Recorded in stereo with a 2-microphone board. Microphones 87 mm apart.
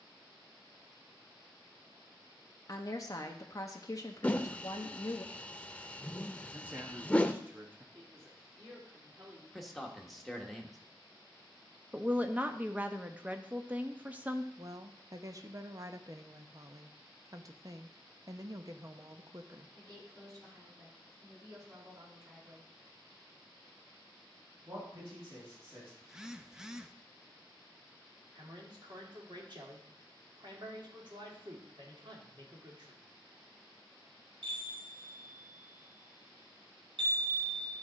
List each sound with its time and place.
2.7 s a woman speaking: 40° left (ahead or behind), 0.8 m
4.2 s a whoosh: 15° left (ahead or behind), 0.5 m
6.5 s a man speaking: 20° right (ahead or behind), 1.5 m
7.9 s a woman speaking: 35° right (ahead or behind), 3 m
9.5 s a man speaking: centre (ahead or behind), 1.3 m
11.9 s a woman speaking: 20° right (ahead or behind), 0.8 m
14.6 s a woman speaking: 40° right (ahead or behind), 0.8 m
19.8 s a woman speaking: 50° right (ahead or behind), 6 m
24.6 s a man speaking: 50° right (ahead or behind), 6 m
26.0 s a phone buzzing: 10° right (ahead or behind), 0.5 m
28.4 s a man speaking: 60° right (ahead or behind), 2.5 m
34.4 s a chime: 70° right (ahead or behind), 3.5 m